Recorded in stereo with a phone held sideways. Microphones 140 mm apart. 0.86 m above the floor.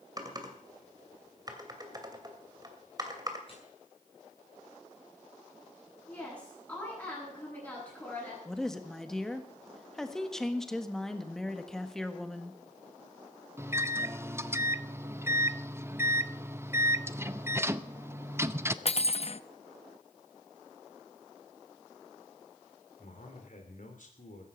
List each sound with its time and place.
0.2 s typing on a keyboard: 30° right (ahead or behind), 2.5 m
3.5 s tearing paper: 40° left (ahead or behind), 7.5 m
6.1 s a woman speaking: 15° left (ahead or behind), 9 m
8.4 s a woman speaking: 5° left (ahead or behind), 1.4 m
13.6 s a microwave: 20° right (ahead or behind), 0.5 m
18.9 s cutlery clinking: 45° left (ahead or behind), 0.5 m
23.0 s a man speaking: 65° left (ahead or behind), 3 m